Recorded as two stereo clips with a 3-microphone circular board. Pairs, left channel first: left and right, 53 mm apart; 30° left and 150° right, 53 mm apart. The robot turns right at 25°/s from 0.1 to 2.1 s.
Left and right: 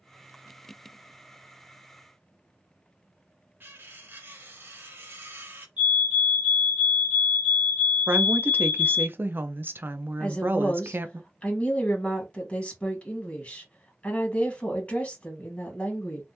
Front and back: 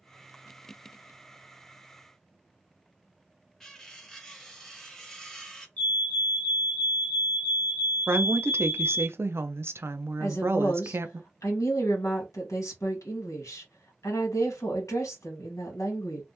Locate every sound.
3.6 s cutlery clinking: 50° right, 0.9 m
5.8 s a fire alarm: 25° right, 2.0 m
8.1 s a woman speaking: 130° right, 0.6 m
10.2 s a woman speaking: 20° left, 2 m